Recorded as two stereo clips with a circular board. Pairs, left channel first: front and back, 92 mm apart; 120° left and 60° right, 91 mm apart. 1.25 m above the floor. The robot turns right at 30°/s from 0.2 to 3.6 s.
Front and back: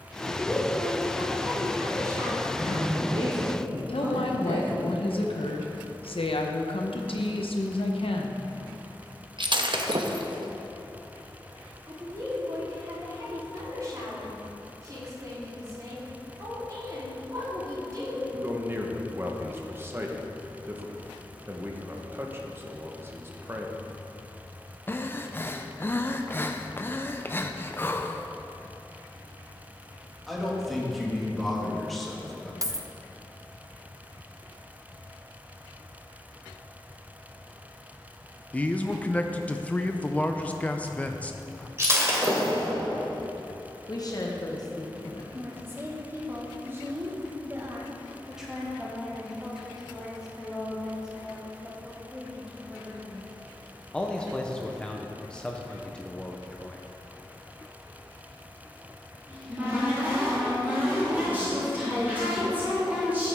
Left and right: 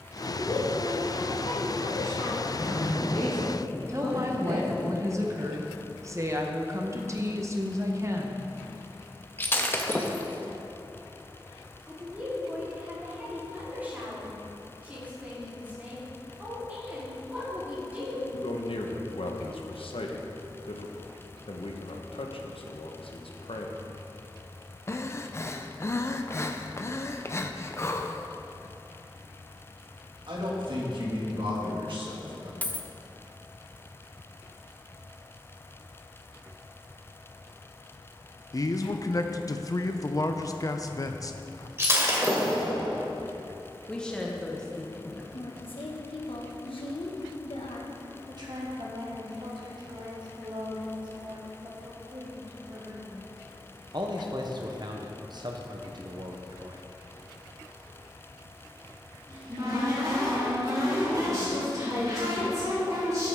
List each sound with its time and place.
0.2 s a woman speaking: 75° left, 4 m; by 2.4 s 140° left, 4 m
2.5 s a man speaking: 145° left, 3.5 m; by 4.9 s straight behind, 3.5 m
3.9 s a woman speaking: 5° right, 0.8 m
9.4 s breaking glass: 175° right, 0.8 m
11.9 s a woman speaking: 130° right, 3.5 m
18.3 s a man speaking: 115° left, 1.1 m
24.9 s breathing: 65° left, 0.5 m
30.3 s a man speaking: 90° right, 1.9 m
32.6 s a dropped coin: straight behind, 0.6 m
38.5 s a man speaking: 75° left, 0.5 m
41.8 s breaking glass: 120° right, 2.5 m
43.9 s a woman speaking: 40° left, 1.1 m
45.3 s a woman speaking: 115° left, 1.6 m
48.3 s a woman speaking: 95° right, 2 m
53.9 s a man speaking: 75° right, 0.8 m
59.3 s a cupboard door: 110° right, 3 m